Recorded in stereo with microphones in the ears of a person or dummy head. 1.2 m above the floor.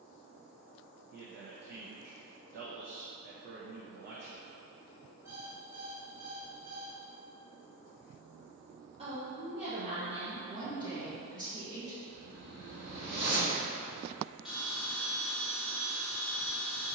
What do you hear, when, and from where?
1.1 s a man speaking: 55° right (ahead or behind), 0.6 m
5.2 s an alarm clock: 20° right (ahead or behind), 1.6 m
9.0 s a woman speaking: 30° right (ahead or behind), 0.7 m
10.5 s a woman speaking: 20° right (ahead or behind), 1.2 m
12.0 s a whoosh: 70° right (ahead or behind), 1.2 m
14.4 s a bell: 5° right (ahead or behind), 0.8 m